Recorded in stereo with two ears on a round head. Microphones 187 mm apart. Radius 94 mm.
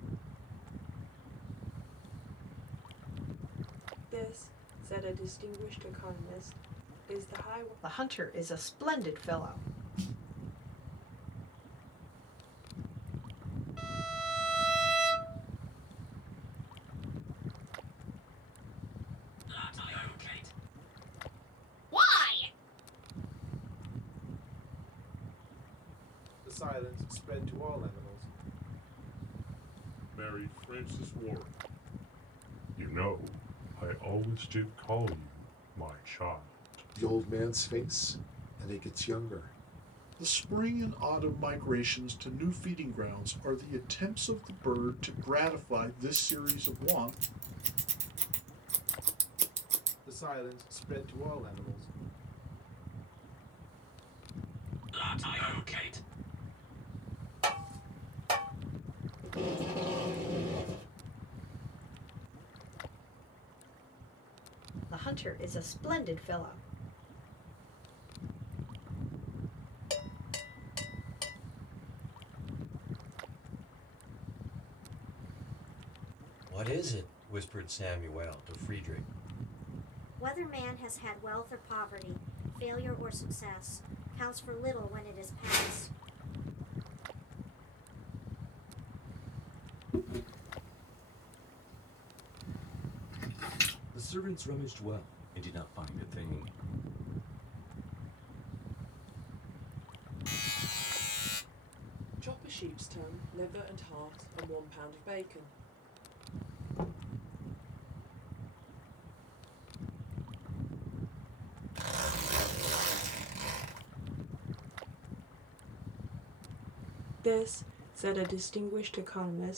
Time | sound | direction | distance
4.1 | a woman speaking | 35° right (ahead or behind) | 1.5 m
7.8 | a woman speaking | centre (ahead or behind) | 1.4 m
10.0 | a snare drum | 40° right (ahead or behind) | 0.9 m
13.8 | a violin | 5° right (ahead or behind) | 0.5 m
19.5 | whispering | 20° left (ahead or behind) | 1.0 m
21.9 | a shout | 20° left (ahead or behind) | 1.4 m
26.4 | a man speaking | 10° right (ahead or behind) | 1.3 m
30.1 | a man speaking | 30° left (ahead or behind) | 1.0 m
32.8 | a man speaking | 20° right (ahead or behind) | 1.5 m
37.0 | a man speaking | 10° left (ahead or behind) | 0.8 m
40.2 | a man speaking | 40° right (ahead or behind) | 1.0 m
46.1 | scissors | 35° right (ahead or behind) | 0.5 m
50.1 | a man speaking | 20° left (ahead or behind) | 1.6 m
54.9 | whispering | 5° left (ahead or behind) | 0.8 m
57.4 | tapping | 25° right (ahead or behind) | 1.4 m
59.2 | tape being pulled | 10° right (ahead or behind) | 1.4 m
64.9 | a woman speaking | 30° left (ahead or behind) | 1.3 m
69.9 | dishes clattering | 20° left (ahead or behind) | 1.3 m
76.5 | a man speaking | 15° left (ahead or behind) | 1.6 m
80.2 | a woman speaking | 35° left (ahead or behind) | 1.0 m
85.4 | a whoosh | 35° left (ahead or behind) | 1.7 m
89.9 | chewing | 15° left (ahead or behind) | 1.4 m
93.9 | a man speaking | 15° left (ahead or behind) | 1.4 m
100.3 | a buzzer | 20° left (ahead or behind) | 1.2 m
102.2 | a woman speaking | 40° right (ahead or behind) | 1.0 m
106.8 | knocking | 30° left (ahead or behind) | 0.6 m
111.8 | a zipper | 35° right (ahead or behind) | 0.8 m
117.2 | a woman speaking | 30° right (ahead or behind) | 0.9 m